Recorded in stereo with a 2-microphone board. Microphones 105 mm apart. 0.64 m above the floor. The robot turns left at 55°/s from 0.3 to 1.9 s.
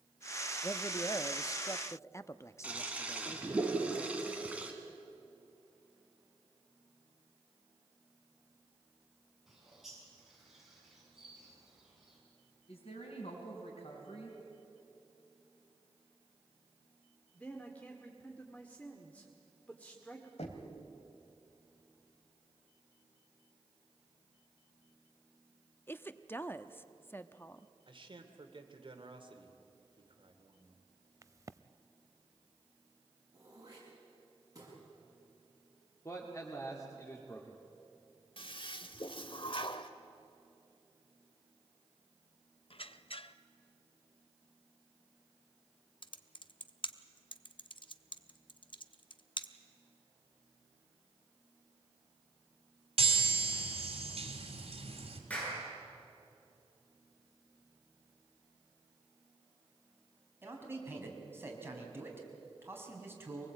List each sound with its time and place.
0.6 s a man speaking: 120° left, 0.6 m; by 3.6 s 50° left, 0.6 m
2.6 s a toilet flushing: 15° right (ahead or behind), 1.9 m
9.5 s a bird: 5° right (ahead or behind), 5.5 m
12.7 s a woman speaking: 80° left, 4 m
17.3 s a man speaking: 15° left (ahead or behind), 1.7 m
20.4 s knocking: 80° left, 2.5 m
25.9 s a woman speaking: 20° left (ahead or behind), 0.7 m
27.9 s a man speaking: 55° right (ahead or behind), 2 m
31.2 s a crack: 30° right (ahead or behind), 0.5 m
33.3 s throat clearing: 35° right (ahead or behind), 6.5 m
36.0 s a man speaking: 30° left (ahead or behind), 2 m
38.4 s a toilet flushing: 55° left (ahead or behind), 0.9 m
42.7 s a squeak: 60° left (ahead or behind), 0.5 m
46.0 s typing on a keyboard: 50° left (ahead or behind), 0.7 m
53.0 s a chime: 65° right (ahead or behind), 3 m
55.3 s a clap: 10° left (ahead or behind), 7 m
60.4 s a man speaking: 20° right (ahead or behind), 4 m